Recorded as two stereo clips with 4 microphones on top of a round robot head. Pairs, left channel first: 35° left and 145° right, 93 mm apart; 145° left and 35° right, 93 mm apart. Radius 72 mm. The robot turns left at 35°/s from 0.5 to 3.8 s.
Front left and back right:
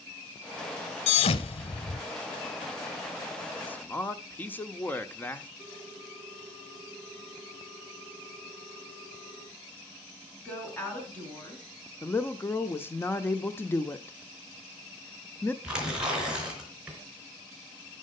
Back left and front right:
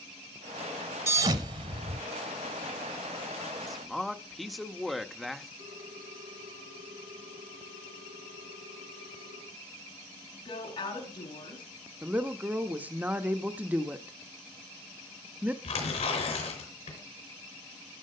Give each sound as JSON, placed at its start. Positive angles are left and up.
{"t": 1.1, "sound": "a thud", "azimuth_deg": 25, "distance_m": 0.8}
{"t": 3.7, "sound": "a man speaking", "azimuth_deg": 60, "distance_m": 0.9}
{"t": 5.6, "sound": "a ringtone", "azimuth_deg": 5, "distance_m": 8.0}
{"t": 10.4, "sound": "a woman speaking", "azimuth_deg": 110, "distance_m": 4.5}
{"t": 12.0, "sound": "a woman speaking", "azimuth_deg": 15, "distance_m": 0.8}
{"t": 15.6, "sound": "tearing paper", "azimuth_deg": 135, "distance_m": 4.5}